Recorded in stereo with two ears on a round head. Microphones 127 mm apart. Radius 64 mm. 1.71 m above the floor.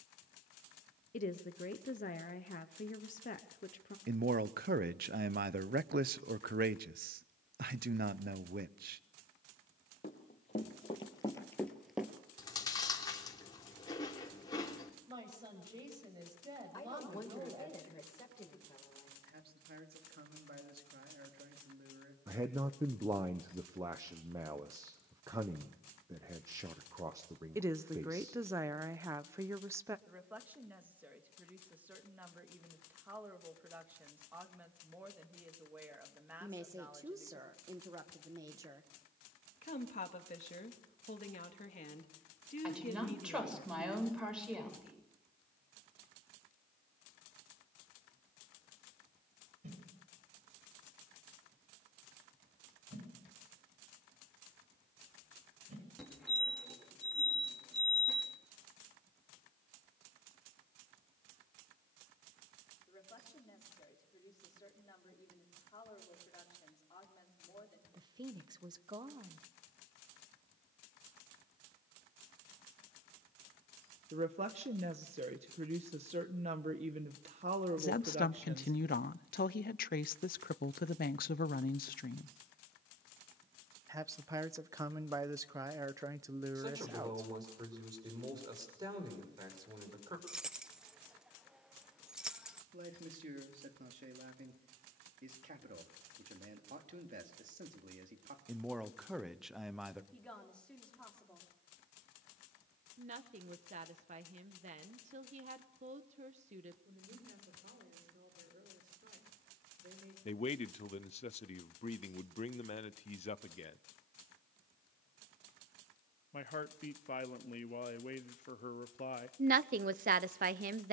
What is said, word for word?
It is the great desire I have for your respect which prompts. In moral courage, I am either reckless or courageous. I do not know which. My son Jason is dead. I don't wonder that you accepted the Cadillac. Perhaps the pirates have come in by this cry and are trying to lure it. I had not been blind to the flash of malice, of cunning that had shot across the ring. It is the face. Great desire I have for your respect. The reflection necessary to produce a certain number even of tolerable productions augments more than he is aware of the mass of knowledge. You may say too, sir, interrupted the Major. Come, Papa Fisher, holding out her hand. Do I do not trust my own partiality. Necessary to produce a certain number even of tolerable productions augments more than the phoenix was gone. The reflection necessary to produce a certain number even of tolerable Zeb productions. Stump continued on till he had traced this cripple to the banks of a running stream. Perhaps the pirates have come in by this cry and are trying to lure Such us out. Such a blow must produce the most astounding effects when it occurs. Life, monsieur, said Planchet, laughing, is capital, which a man ought to invest as sensibly as he possibly. In moral courage, I am either. Be gone as soon as possible. Nothing would satisfy him then till he had clothed her suitably. When the Newcastle colonists held their earliest strike, they made. They waited till the necessity of breathing would bring the manatees up again. My heart beat violently while I waited for her reply. Nothing would satisfy him then.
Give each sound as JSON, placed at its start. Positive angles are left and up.
{"t": 1.1, "sound": "a woman speaking", "side_deg": 60, "distance_m": 1.0}
{"t": 4.1, "sound": "a man speaking", "side_deg": -65, "distance_m": 0.7}
{"t": 10.0, "sound": "running footsteps", "side_deg": 55, "distance_m": 3.5}
{"t": 12.4, "sound": "chewing", "side_deg": 30, "distance_m": 3.5}
{"t": 15.1, "sound": "a woman speaking", "side_deg": -30, "distance_m": 7.5}
{"t": 16.7, "sound": "a woman speaking", "side_deg": 25, "distance_m": 7.0}
{"t": 19.3, "sound": "a man speaking", "side_deg": -75, "distance_m": 2.5}
{"t": 22.3, "sound": "a man speaking", "side_deg": -25, "distance_m": 1.0}
{"t": 27.6, "sound": "a woman speaking", "side_deg": -20, "distance_m": 0.8}
{"t": 30.1, "sound": "a woman speaking", "side_deg": -15, "distance_m": 2.5}
{"t": 36.4, "sound": "a woman speaking", "side_deg": -25, "distance_m": 1.7}
{"t": 39.6, "sound": "a woman speaking", "side_deg": 50, "distance_m": 2.5}
{"t": 42.6, "sound": "a woman speaking", "side_deg": -5, "distance_m": 8.0}
{"t": 49.6, "sound": "a whoosh", "side_deg": -55, "distance_m": 10.0}
{"t": 56.0, "sound": "a fire alarm", "side_deg": 0, "distance_m": 6.0}
{"t": 62.9, "sound": "a woman speaking", "side_deg": 25, "distance_m": 5.0}
{"t": 67.9, "sound": "a woman speaking", "side_deg": -30, "distance_m": 1.2}
{"t": 74.1, "sound": "a woman speaking", "side_deg": -45, "distance_m": 1.1}
{"t": 77.8, "sound": "a woman speaking", "side_deg": 65, "distance_m": 0.6}
{"t": 83.9, "sound": "a man speaking", "side_deg": -25, "distance_m": 0.8}
{"t": 86.5, "sound": "a man speaking", "side_deg": -30, "distance_m": 6.5}
{"t": 90.3, "sound": "keys jangling", "side_deg": -5, "distance_m": 0.6}
{"t": 92.7, "sound": "a man speaking", "side_deg": -60, "distance_m": 3.0}
{"t": 98.5, "sound": "a man speaking", "side_deg": -5, "distance_m": 0.9}
{"t": 100.1, "sound": "a woman speaking", "side_deg": 5, "distance_m": 4.0}
{"t": 103.0, "sound": "a woman speaking", "side_deg": -55, "distance_m": 1.1}
{"t": 106.8, "sound": "a woman speaking", "side_deg": -70, "distance_m": 5.0}
{"t": 110.2, "sound": "a man speaking", "side_deg": 50, "distance_m": 0.6}
{"t": 116.3, "sound": "a man speaking", "side_deg": 50, "distance_m": 0.8}
{"t": 119.4, "sound": "a woman speaking", "side_deg": -60, "distance_m": 0.6}